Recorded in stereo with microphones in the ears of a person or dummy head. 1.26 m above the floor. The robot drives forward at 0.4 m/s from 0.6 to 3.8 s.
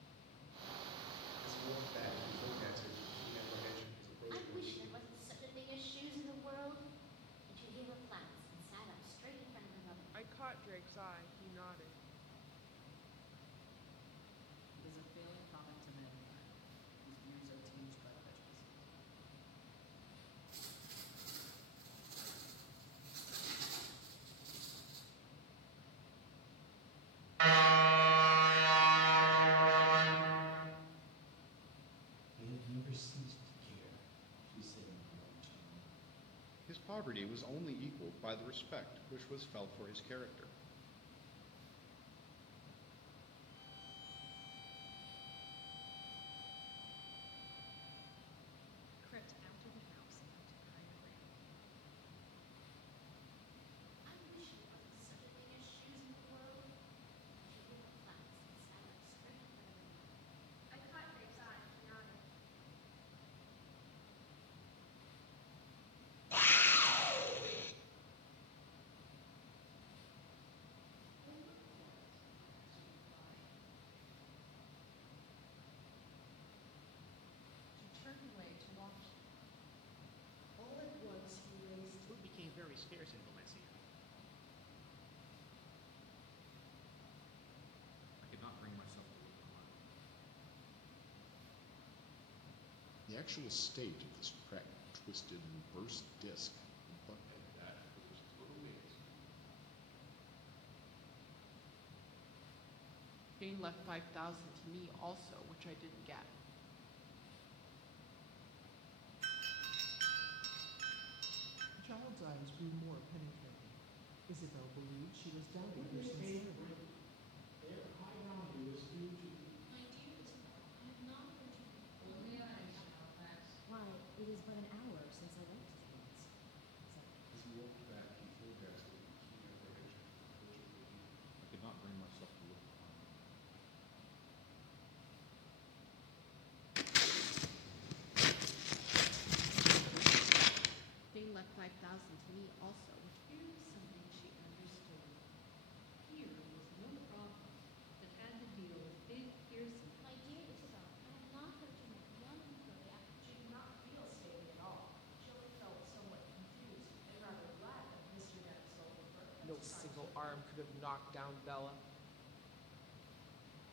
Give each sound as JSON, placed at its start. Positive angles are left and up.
{"t": 1.4, "sound": "a man speaking", "side_deg": -60, "distance_m": 4.5}
{"t": 4.3, "sound": "a woman speaking", "side_deg": -25, "distance_m": 3.0}
{"t": 10.1, "sound": "a woman speaking", "side_deg": -15, "distance_m": 0.8}
{"t": 14.8, "sound": "a man speaking", "side_deg": 80, "distance_m": 2.5}
{"t": 20.5, "sound": "writing", "side_deg": -55, "distance_m": 3.5}
{"t": 27.4, "sound": "a car horn", "side_deg": -60, "distance_m": 2.5}
{"t": 32.4, "sound": "a man speaking", "side_deg": -50, "distance_m": 7.0}
{"t": 36.7, "sound": "a man speaking", "side_deg": 5, "distance_m": 1.2}
{"t": 43.5, "sound": "a violin", "side_deg": 15, "distance_m": 2.5}
{"t": 48.9, "sound": "a woman speaking", "side_deg": 75, "distance_m": 1.7}
{"t": 54.0, "sound": "a woman speaking", "side_deg": -55, "distance_m": 3.0}
{"t": 60.7, "sound": "a woman speaking", "side_deg": 0, "distance_m": 7.0}
{"t": 66.3, "sound": "a scream", "side_deg": 10, "distance_m": 1.0}
{"t": 71.2, "sound": "a woman speaking", "side_deg": -65, "distance_m": 4.0}
{"t": 77.8, "sound": "a woman speaking", "side_deg": 25, "distance_m": 2.5}
{"t": 80.6, "sound": "a woman speaking", "side_deg": 25, "distance_m": 5.5}
{"t": 82.1, "sound": "a man speaking", "side_deg": -10, "distance_m": 1.1}
{"t": 88.2, "sound": "a man speaking", "side_deg": 70, "distance_m": 1.9}
{"t": 93.1, "sound": "a man speaking", "side_deg": 20, "distance_m": 1.0}
{"t": 97.3, "sound": "a man speaking", "side_deg": -30, "distance_m": 4.0}
{"t": 103.4, "sound": "a woman speaking", "side_deg": 0, "distance_m": 1.3}
{"t": 109.2, "sound": "a doorbell", "side_deg": -35, "distance_m": 1.2}
{"t": 111.8, "sound": "a woman speaking", "side_deg": -60, "distance_m": 1.0}
{"t": 115.6, "sound": "a man speaking", "side_deg": -60, "distance_m": 6.0}
{"t": 119.7, "sound": "a woman speaking", "side_deg": -60, "distance_m": 6.0}
{"t": 122.0, "sound": "a woman speaking", "side_deg": -75, "distance_m": 6.5}
{"t": 123.7, "sound": "a woman speaking", "side_deg": 70, "distance_m": 1.1}
{"t": 127.3, "sound": "a man speaking", "side_deg": -50, "distance_m": 8.0}
{"t": 131.4, "sound": "a man speaking", "side_deg": 35, "distance_m": 0.9}
{"t": 136.8, "sound": "scissors", "side_deg": 60, "distance_m": 0.8}
{"t": 141.1, "sound": "a woman speaking", "side_deg": 60, "distance_m": 0.7}
{"t": 143.3, "sound": "a woman speaking", "side_deg": 45, "distance_m": 3.5}
{"t": 150.0, "sound": "a woman speaking", "side_deg": 5, "distance_m": 1.9}
{"t": 153.2, "sound": "a woman speaking", "side_deg": -55, "distance_m": 6.0}
{"t": 159.4, "sound": "a woman speaking", "side_deg": 5, "distance_m": 1.2}